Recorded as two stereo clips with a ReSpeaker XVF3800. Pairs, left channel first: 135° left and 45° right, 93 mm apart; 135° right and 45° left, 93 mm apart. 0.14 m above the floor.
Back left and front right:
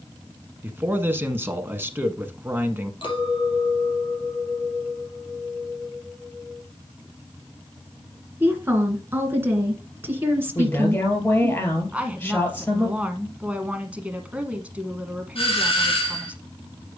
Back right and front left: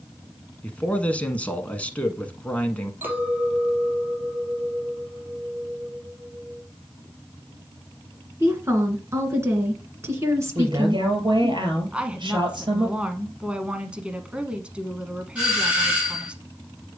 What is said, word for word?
Before this insult I stood with grinding He phoned all the day to hear him speaking. We dug our way out. I had not set an alarm, though I wanted to get up early to do a little repair job I had promised.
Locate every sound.
0.6 s a man speaking: 75° right, 1.1 m
3.0 s a clink: 115° left, 3 m
8.4 s a woman speaking: 10° left, 2 m
10.6 s a woman speaking: 70° left, 3 m
11.9 s a woman speaking: 5° right, 1.1 m
15.3 s a doorbell: 120° left, 5 m